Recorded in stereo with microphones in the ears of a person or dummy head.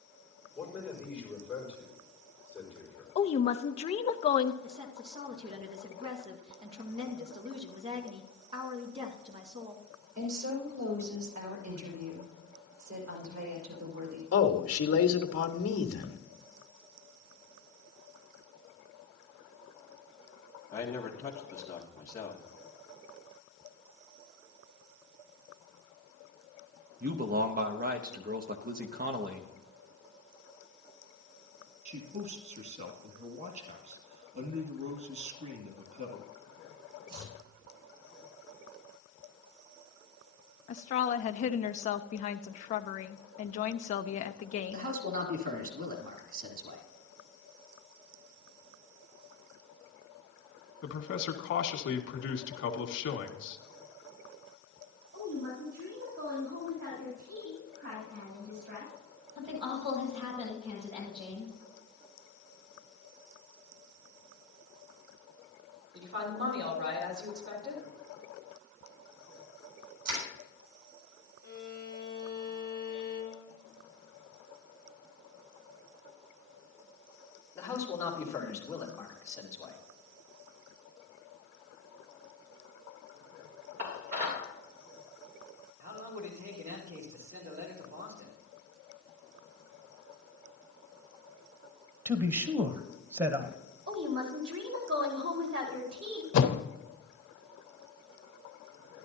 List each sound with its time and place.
0.6 s a man speaking: centre (ahead or behind), 4.5 m
3.1 s a woman speaking: 30° left (ahead or behind), 0.6 m
4.6 s a woman speaking: 25° right (ahead or behind), 1.3 m
10.2 s a woman speaking: 80° right, 4.5 m
14.3 s a man speaking: 80° left, 1.5 m
20.7 s a man speaking: 15° left (ahead or behind), 1.9 m
27.0 s a man speaking: 40° right (ahead or behind), 0.6 m
31.9 s a man speaking: 60° right (ahead or behind), 1.7 m
37.1 s chopping: 80° right, 6 m
40.7 s a woman speaking: 45° left (ahead or behind), 0.6 m
44.7 s a man speaking: 75° right (ahead or behind), 2.5 m
50.8 s a man speaking: 75° left (ahead or behind), 1.5 m
55.1 s a woman speaking: 90° right, 6.5 m
59.4 s a woman speaking: 25° right (ahead or behind), 6 m
65.9 s a woman speaking: 55° right (ahead or behind), 4 m
70.0 s crushing: 80° right, 6 m
71.4 s a violin: 55° right (ahead or behind), 3 m
77.5 s a man speaking: 15° left (ahead or behind), 2.5 m
83.8 s dishes clattering: 40° right (ahead or behind), 3 m
85.8 s a man speaking: 45° right (ahead or behind), 3.5 m
92.0 s a man speaking: 30° right (ahead or behind), 0.7 m
93.9 s a woman speaking: 65° right (ahead or behind), 4 m
96.3 s a whoosh: 80° left, 1.2 m